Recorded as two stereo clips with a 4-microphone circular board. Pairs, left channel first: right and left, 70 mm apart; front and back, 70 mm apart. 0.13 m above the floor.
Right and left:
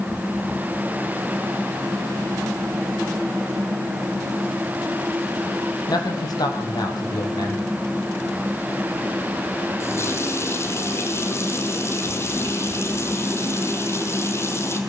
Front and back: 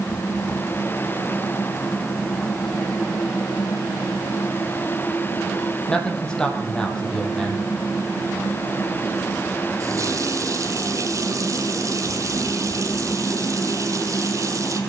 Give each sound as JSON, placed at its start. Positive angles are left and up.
{"t": 5.9, "sound": "a man speaking", "azimuth_deg": -80, "distance_m": 5.5}
{"t": 9.8, "sound": "a running tap", "azimuth_deg": -140, "distance_m": 3.0}